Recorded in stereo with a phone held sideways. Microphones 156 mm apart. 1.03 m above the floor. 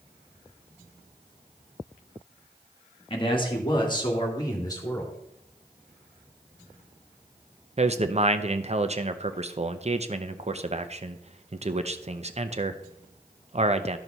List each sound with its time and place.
3.1 s a man speaking: 35° left (ahead or behind), 1.8 m; by 5.1 s 20° left (ahead or behind), 3 m
7.8 s a man speaking: 45° right (ahead or behind), 0.7 m